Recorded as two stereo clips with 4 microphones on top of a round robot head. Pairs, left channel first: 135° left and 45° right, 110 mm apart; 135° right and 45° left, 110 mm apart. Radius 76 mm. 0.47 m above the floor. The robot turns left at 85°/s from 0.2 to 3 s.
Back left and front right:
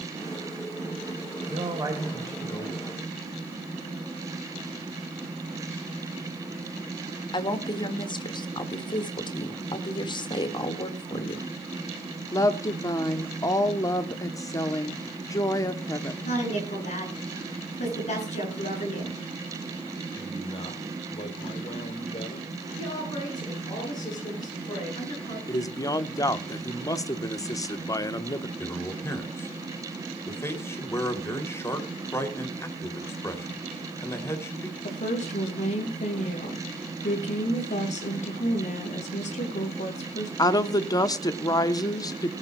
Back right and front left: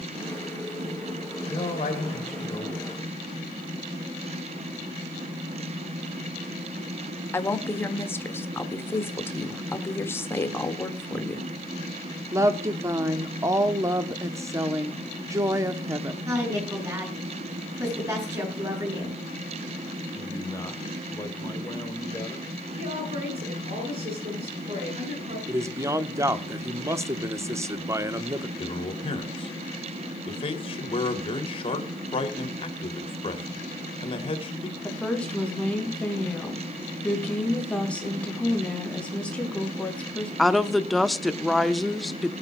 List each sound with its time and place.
1.5 s a man speaking: 85° right, 4 m; by 3.1 s 150° left, 4 m
7.3 s a woman speaking: 165° left, 1.6 m
12.3 s a woman speaking: 95° left, 0.8 m
16.2 s a woman speaking: 110° left, 7 m
20.1 s a man speaking: 165° left, 2.5 m
22.8 s a woman speaking: 80° left, 9 m
25.5 s a man speaking: 95° left, 1.0 m
28.6 s a man speaking: 160° right, 2.5 m
34.8 s a woman speaking: 145° left, 4 m
40.4 s a woman speaking: 135° left, 0.8 m